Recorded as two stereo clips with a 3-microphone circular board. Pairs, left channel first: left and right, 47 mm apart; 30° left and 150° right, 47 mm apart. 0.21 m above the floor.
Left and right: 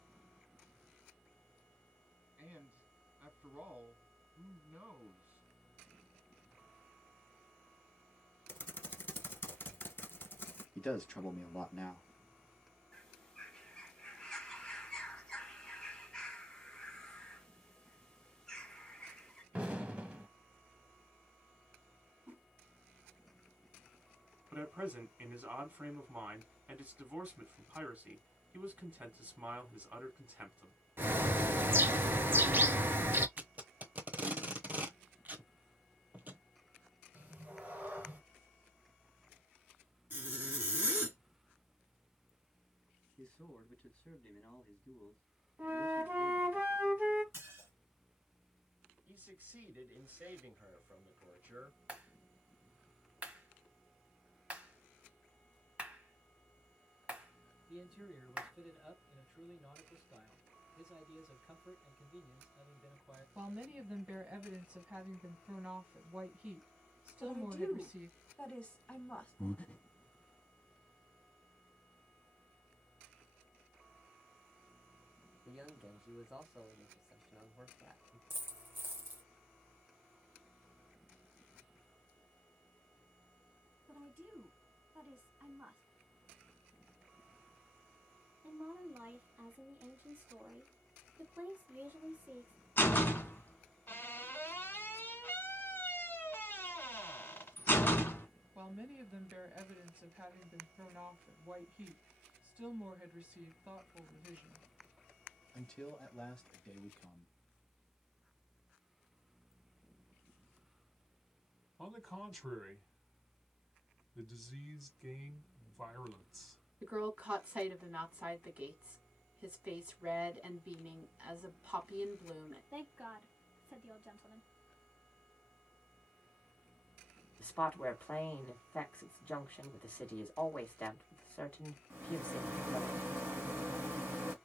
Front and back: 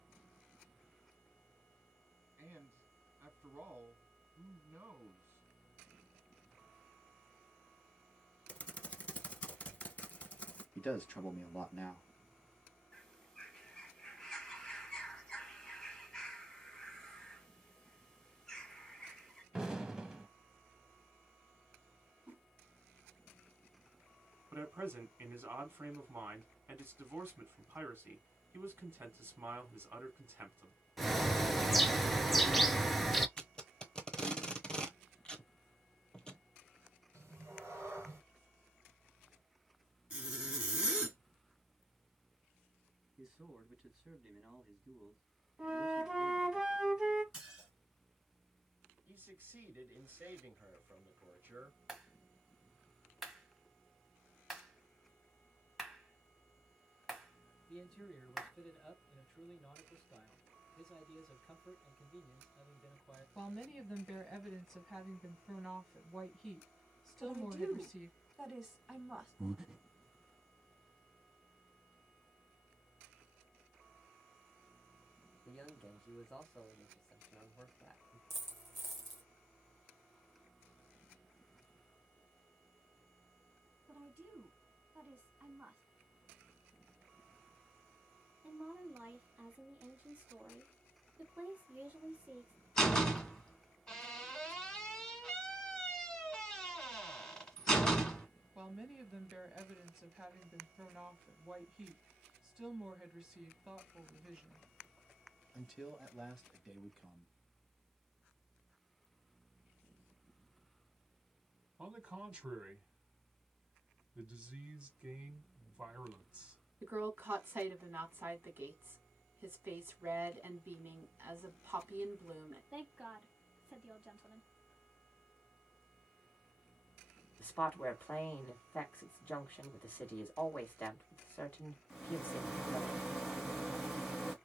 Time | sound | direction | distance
2.4 | a man speaking | 135° right | 2 m
8.5 | typing on a keyboard | 75° left | 0.6 m
10.8 | a man speaking | 50° left | 1.0 m
12.9 | a bird | 65° left | 1.1 m
19.5 | an explosion | 85° right | 0.6 m
22.3 | a whoosh | 115° right | 2 m
24.5 | a man speaking | 135° right | 1.8 m
31.0 | a bird | 55° right | 0.5 m
33.4 | tape being pulled | 40° right | 1.0 m
37.1 | a cat meowing | 140° right | 1.7 m
40.1 | a zipper | 85° right | 2 m
43.2 | a man speaking | 130° left | 1.9 m
45.6 | a flute | 75° right | 1.6 m
47.3 | dishes clattering | 75° right | 1.9 m
49.1 | a man speaking | 115° right | 1.9 m
51.9 | a clap | 60° right | 1.3 m
57.7 | a man speaking | 30° right | 1.5 m
63.4 | a woman speaking | 45° right | 1.4 m
67.2 | a woman speaking | 115° left | 1.4 m
69.4 | breathing | 135° left | 0.6 m
75.5 | a man speaking | 25° right | 1.0 m
78.3 | a dropped coin | 60° right | 1.1 m
83.9 | a woman speaking | 95° right | 2 m
88.4 | a woman speaking | 110° right | 1.9 m
92.8 | a door slam | 100° left | 1.7 m
98.5 | a woman speaking | 80° right | 1.2 m
105.5 | a man speaking | 115° left | 1.0 m
111.8 | a man speaking | 170° left | 1.4 m
116.8 | a woman speaking | 135° right | 1.5 m
122.7 | a woman speaking | 105° right | 1.5 m
127.4 | a woman speaking | 55° left | 1.3 m
131.9 | a rattle | 65° right | 1.6 m